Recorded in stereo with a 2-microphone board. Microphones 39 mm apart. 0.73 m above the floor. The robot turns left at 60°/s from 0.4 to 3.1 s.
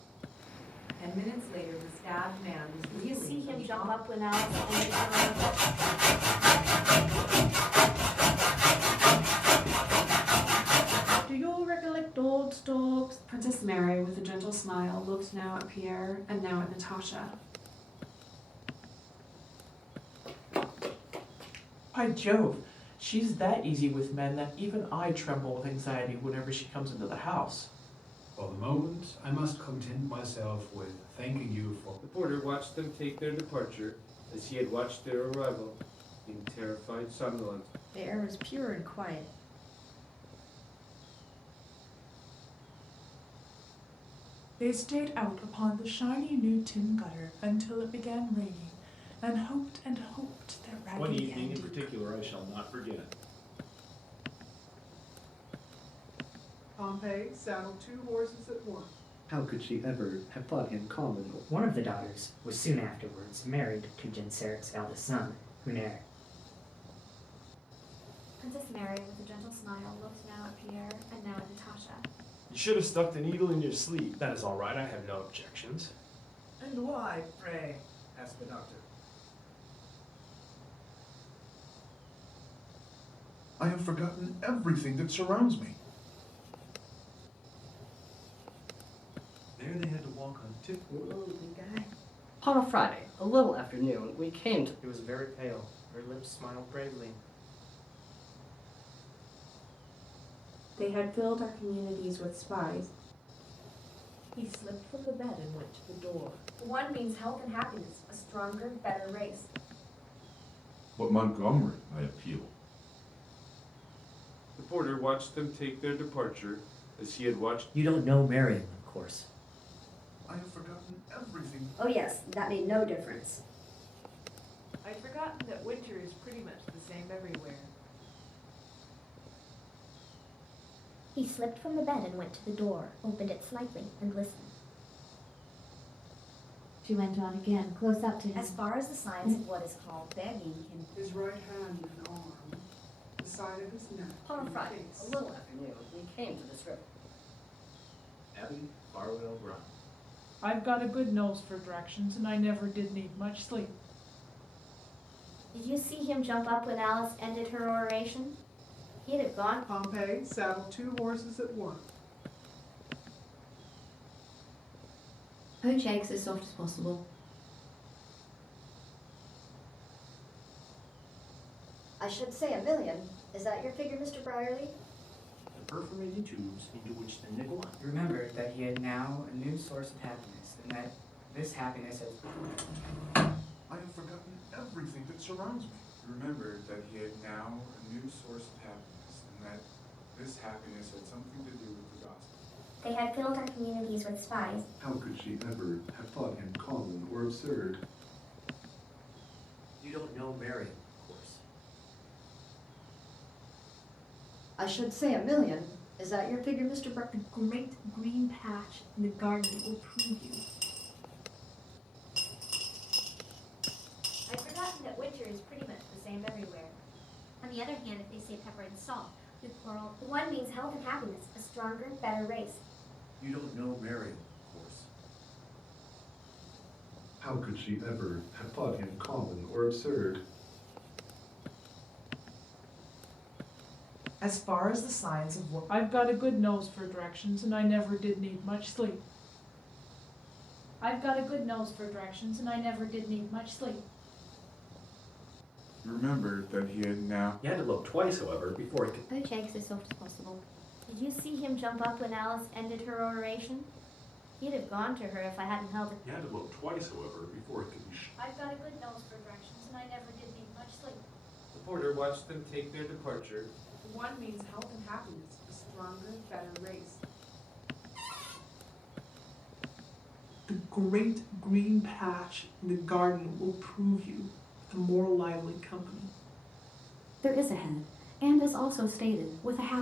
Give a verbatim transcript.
Ten minutes later, the stabbed man was reeling. You see him jump up when Alex pointed her. Do you recollect old dogs? Princess Mary, with a gentle smile, looked now at Pierre and now at Natasha. By Jove, she's that easy with men that even I tremble with anxiety whenever she comes into the house. For the moment, I must content myself with thanking you for... The porter watched them take their departure as he had watched their arrival in terrified somnolence. The air was pure and quiet. They stayed out upon the shiny new tin gutter until it began raining, and hoped and hoped that Raggedy One evening Andy... in particular I shall not forget. Pompey saddled two horses at once. How could she ever have thought him common? One of the daughters was soon afterwards married to Genseric's eldest son, Hunaire. Princess Mary, with a gentle smile, looked now at Pierre and now at Natasha. You should have stuck the needle in your sleeve. That is all right, I have no objections. And why, pray? Asked the doctor. I have forgotten everything that surrounds me. There they had to walk on tip. Whoa, big guy. On a Friday, a little after noon, we came to... He was very pale. Her lips smiled bravely. They had filled our communities with spies. He slipped from the bed and went to the door. One means health and happiness, a stronger, better race. But Montgomery, I appeal. The porter watched them take their departure as he had watched... You don't know Marion, of course. I have forgotten everything. Oh yes, that made no difference. I'd forgotten that winter is pretty much the same everywhere. He slipped from the bed and went to the door, opened it slightly, and listened. She went on again, close up to him. As far as the signs of what is called begging can... His right hand and arm, the side of his neck. On a Friday, a little afternoon, we came to this river. Abbey Barwell Run. I've got a good nose for directions, and I never did need much sleep. Did you see him jump up when Alice ended her oration? He'd have gone. Pompey saddled two horses at once. Poach eggs as soft as possible. I should say a million. Is that your figure, Mister Brierly? The perforated tubes into which the nickel... Remember that he had now a new source of happiness, and that this happiness has... I have forgotten everything that surrounds me. Remember that he had now a new source of happiness, and that this happiness had something to do with the gospel. They had filled our communities with spies. How could she ever have thought him common or absurd? You don't know Marion, of course. I should say a million. Is that your figure, Mister Burke? The great green patch in the garden will prove you. I'd forgotten that winter is pretty much the same everywhere. On the other hand, if they say pepper and salt, the plural, the one means health and happiness, a stronger, better race. You don't know Marion, of course. How could she ever have thought him common or absurd? As far as the signs of what... I've got a good nose for directions, and I never did need much sleep. I've got a good nose for directions, and I never did need much sleep. Remember that he had now... He had to look twice, however, before he could... Poach eggs as soft as possible. Did you see him jump up when Alice ended her oration? He'd have gone to her if I hadn't held it. He had to look twice, however, before he could be... Sh- I've got a good nose for directions, and I never did need much sleep. The porter watched them take their departure. One means health and happiness, a stronger, better race. The great green patch in the garden will prove you the more lively company. There is a head, and as also stated, with a half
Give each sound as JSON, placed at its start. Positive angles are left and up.
{"t": 1.0, "sound": "a woman speaking", "azimuth_deg": -55, "distance_m": 1.6}
{"t": 2.9, "sound": "a woman speaking", "side_deg": -55, "distance_m": 1.0}
{"t": 4.3, "sound": "sawing", "side_deg": -20, "distance_m": 1.2}
{"t": 11.3, "sound": "a woman speaking", "side_deg": -20, "distance_m": 0.5}
{"t": 13.3, "sound": "a woman speaking", "side_deg": -15, "distance_m": 1.1}
{"t": 20.2, "sound": "running footsteps", "side_deg": -30, "distance_m": 0.8}
{"t": 21.9, "sound": "a woman speaking", "side_deg": 25, "distance_m": 1.2}
{"t": 28.4, "sound": "a man speaking", "side_deg": -30, "distance_m": 1.2}
{"t": 32.0, "sound": "a man speaking", "side_deg": 25, "distance_m": 0.9}
{"t": 37.9, "sound": "a woman speaking", "side_deg": 5, "distance_m": 0.6}
{"t": 44.6, "sound": "a woman speaking", "side_deg": -10, "distance_m": 0.7}
{"t": 51.0, "sound": "a man speaking", "side_deg": -40, "distance_m": 0.6}
{"t": 56.8, "sound": "a woman speaking", "side_deg": -10, "distance_m": 1.3}
{"t": 59.3, "sound": "a man speaking", "side_deg": 20, "distance_m": 0.7}
{"t": 61.5, "sound": "a man speaking", "side_deg": 15, "distance_m": 1.0}
{"t": 68.4, "sound": "a woman speaking", "side_deg": -40, "distance_m": 0.8}
{"t": 72.5, "sound": "a man speaking", "side_deg": -25, "distance_m": 0.7}
{"t": 74.2, "sound": "a man speaking", "side_deg": -25, "distance_m": 0.7}
{"t": 76.6, "sound": "a man speaking", "side_deg": -5, "distance_m": 1.0}
{"t": 83.6, "sound": "a man speaking", "side_deg": 35, "distance_m": 1.3}
{"t": 89.6, "sound": "a man speaking", "side_deg": 15, "distance_m": 1.2}
{"t": 90.9, "sound": "a man speaking", "side_deg": -10, "distance_m": 0.9}
{"t": 92.4, "sound": "a man speaking", "side_deg": 35, "distance_m": 0.5}
{"t": 94.8, "sound": "a man speaking", "side_deg": -20, "distance_m": 0.7}
{"t": 100.8, "sound": "a woman speaking", "side_deg": 5, "distance_m": 1.1}
{"t": 104.4, "sound": "a woman speaking", "side_deg": -20, "distance_m": 1.0}
{"t": 106.6, "sound": "a woman speaking", "side_deg": 50, "distance_m": 1.6}
{"t": 111.0, "sound": "a man speaking", "side_deg": -5, "distance_m": 0.5}
{"t": 114.6, "sound": "a man speaking", "side_deg": 30, "distance_m": 0.6}
{"t": 117.7, "sound": "a man speaking", "side_deg": -20, "distance_m": 0.6}
{"t": 120.3, "sound": "a man speaking", "side_deg": 0, "distance_m": 1.5}
{"t": 121.8, "sound": "a woman speaking", "side_deg": -20, "distance_m": 1.0}
{"t": 124.8, "sound": "a woman speaking", "side_deg": -45, "distance_m": 0.8}
{"t": 131.2, "sound": "a woman speaking", "side_deg": -25, "distance_m": 0.5}
{"t": 136.8, "sound": "a woman speaking", "side_deg": -20, "distance_m": 0.8}
{"t": 138.3, "sound": "a woman speaking", "side_deg": -20, "distance_m": 0.6}
{"t": 140.9, "sound": "a woman speaking", "side_deg": 45, "distance_m": 1.4}
{"t": 144.2, "sound": "a man speaking", "side_deg": 60, "distance_m": 0.9}
{"t": 148.3, "sound": "a man speaking", "side_deg": 50, "distance_m": 1.7}
{"t": 150.4, "sound": "a woman speaking", "side_deg": -35, "distance_m": 0.6}
{"t": 155.5, "sound": "a woman speaking", "side_deg": -35, "distance_m": 0.8}
{"t": 159.7, "sound": "a woman speaking", "side_deg": -5, "distance_m": 0.6}
{"t": 165.6, "sound": "a woman speaking", "side_deg": 30, "distance_m": 0.9}
{"t": 172.0, "sound": "a woman speaking", "side_deg": 5, "distance_m": 1.4}
{"t": 175.6, "sound": "a man speaking", "side_deg": -45, "distance_m": 1.2}
{"t": 177.8, "sound": "a man speaking", "side_deg": 25, "distance_m": 1.4}
{"t": 182.2, "sound": "a sliding door", "side_deg": 55, "distance_m": 0.7}
{"t": 183.7, "sound": "a man speaking", "side_deg": -20, "distance_m": 1.1}
{"t": 186.0, "sound": "a man speaking", "side_deg": 0, "distance_m": 1.5}
{"t": 192.8, "sound": "a woman speaking", "side_deg": 55, "distance_m": 1.6}
{"t": 194.8, "sound": "a man speaking", "side_deg": 10, "distance_m": 1.6}
{"t": 199.8, "sound": "a man speaking", "side_deg": 30, "distance_m": 1.5}
{"t": 204.6, "sound": "a woman speaking", "side_deg": 0, "distance_m": 1.0}
{"t": 207.1, "sound": "a woman speaking", "side_deg": 5, "distance_m": 0.7}
{"t": 209.4, "sound": "a dropped coin", "side_deg": -10, "distance_m": 1.1}
{"t": 214.3, "sound": "a woman speaking", "side_deg": 40, "distance_m": 1.2}
{"t": 217.4, "sound": "a woman speaking", "side_deg": 30, "distance_m": 0.7}
{"t": 220.0, "sound": "a woman speaking", "side_deg": 50, "distance_m": 1.4}
{"t": 223.2, "sound": "a man speaking", "side_deg": -60, "distance_m": 1.1}
{"t": 227.2, "sound": "a man speaking", "side_deg": 30, "distance_m": 1.6}
{"t": 234.2, "sound": "a woman speaking", "side_deg": 20, "distance_m": 0.7}
{"t": 235.7, "sound": "a woman speaking", "side_deg": 25, "distance_m": 0.6}
{"t": 240.8, "sound": "a woman speaking", "side_deg": -25, "distance_m": 0.9}
{"t": 245.8, "sound": "a man speaking", "side_deg": 20, "distance_m": 0.5}
{"t": 247.4, "sound": "a man speaking", "side_deg": -40, "distance_m": 0.9}
{"t": 249.1, "sound": "a woman speaking", "side_deg": 35, "distance_m": 0.6}
{"t": 250.9, "sound": "a woman speaking", "side_deg": -35, "distance_m": 0.5}
{"t": 256.1, "sound": "a man speaking", "side_deg": -65, "distance_m": 1.1}
{"t": 258.2, "sound": "a woman speaking", "side_deg": -10, "distance_m": 1.7}
{"t": 261.5, "sound": "a man speaking", "side_deg": -45, "distance_m": 1.5}
{"t": 263.8, "sound": "a woman speaking", "side_deg": 15, "distance_m": 0.9}
{"t": 267.9, "sound": "a cupboard door", "side_deg": -45, "distance_m": 1.2}
{"t": 270.5, "sound": "a woman speaking", "side_deg": -10, "distance_m": 1.2}
{"t": 277.2, "sound": "a woman speaking", "side_deg": -50, "distance_m": 0.7}